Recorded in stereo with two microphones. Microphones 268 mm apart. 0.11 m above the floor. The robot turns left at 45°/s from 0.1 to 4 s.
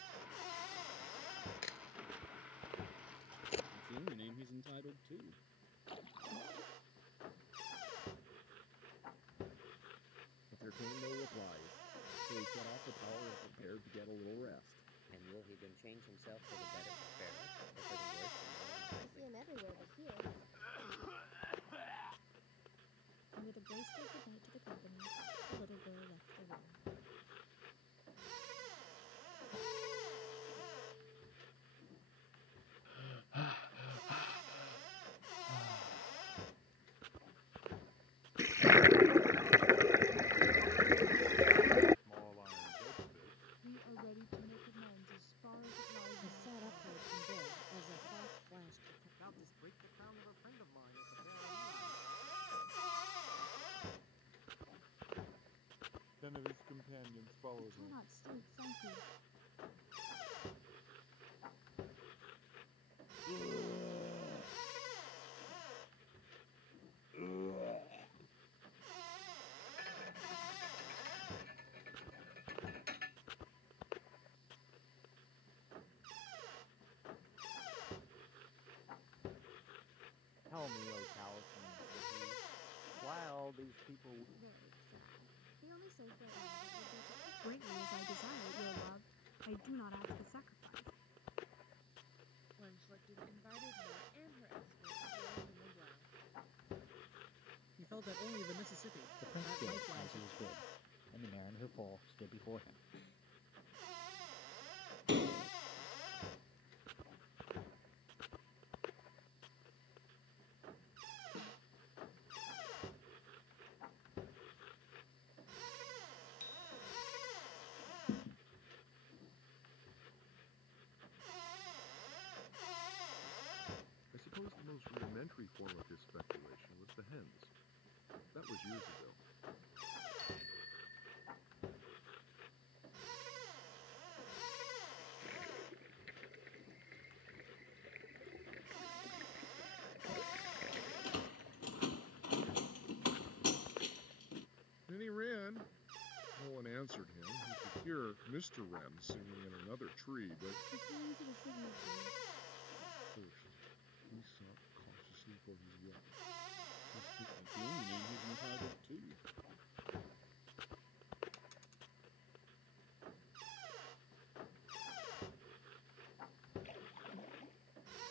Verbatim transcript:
It's the only name he's entitled to. But there came no replies, so he shut off the power and prepared to get a little rest. And will he then change himself for the better, fairly, or for the worse? I see him everywhere but here. And with a graceful goodnight to the company, the little girl left the room. Small iron bedstead. We are ready to make amends as far as it lies in our power. He sat upright in bed as a thought flashed through. Thou didst break the crown of a friend of mine at the Fair of Moon. Ten of his companions followed him. I cannot sleep, thank you. Tell me, O talisman, said he, why all these people... Very sad. The only safe way out of it would be to... As greatly as I desire your love, I do not ask a sacrifice. Flinchlichten invited her and her escort to roll him aground. He felt that only the Mississippi, the prince that did as he was bid, and the mariner foal stood before him. I suppose the most rudimentary form of his speculation was the hens. That was years ago. Then he ran. No one answered him. He could hear Mister Wren singing in another tree, but... He's going to the signal tree. First, he sought cautiously for his weapon. His finger... That's the only name he's entitled to.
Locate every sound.
1.6 s a crack: 50° left (ahead or behind); by 3.6 s 25° left (ahead or behind)
3.7 s a man speaking: 25° right (ahead or behind); by 5.4 s 30° right (ahead or behind)
5.9 s a splash: 20° left (ahead or behind)
10.5 s a man speaking: 45° left (ahead or behind)
15.1 s a man speaking: 10° left (ahead or behind)
19.0 s a woman speaking: 25° right (ahead or behind)
20.5 s a cough: 5° left (ahead or behind)
23.4 s a woman speaking: 50° left (ahead or behind)
29.5 s a guitar: 20° right (ahead or behind)
32.9 s breathing: 60° left (ahead or behind)
38.4 s a toilet flushing: 10° right (ahead or behind)
42.0 s a man speaking: 10° left (ahead or behind)
43.6 s a woman speaking: 70° left (ahead or behind)
46.2 s a woman speaking: 15° right (ahead or behind)
49.2 s a man speaking: 80° left
51.0 s a squeak: 60° right (ahead or behind)
56.2 s a man speaking: 20° right (ahead or behind)
57.6 s a woman speaking: 70° right (ahead or behind)
63.3 s a scream: 25° left (ahead or behind)
69.6 s a rattle: 35° right (ahead or behind)
80.5 s a man speaking: 5° right (ahead or behind)
84.3 s a woman speaking: 55° right (ahead or behind)
87.4 s a woman speaking: 65° left (ahead or behind)
92.6 s a woman speaking: 5° right (ahead or behind)
97.8 s a man speaking: 10° right (ahead or behind)
99.2 s a man speaking: 20° left (ahead or behind)
102.9 s a snare drum: 40° left (ahead or behind)
105.1 s a door slam: 45° right (ahead or behind)
111.3 s a snare drum: 80° right
116.4 s a bicycle bell: 30° left (ahead or behind)
118.1 s a thud: 70° left (ahead or behind)
124.1 s a man speaking: 70° left (ahead or behind)
130.2 s a bicycle bell: 30° right (ahead or behind)
135.0 s a toilet flushing: 45° right (ahead or behind)
140.7 s a door slam: 65° left (ahead or behind)
144.9 s a man speaking: 5° left (ahead or behind)
150.7 s a woman speaking: 70° left (ahead or behind)
153.2 s a man speaking: 45° left (ahead or behind)
157.4 s a man speaking: 25° right (ahead or behind)
161.3 s a dropped coin: 80° right
166.6 s a splash: 25° left (ahead or behind)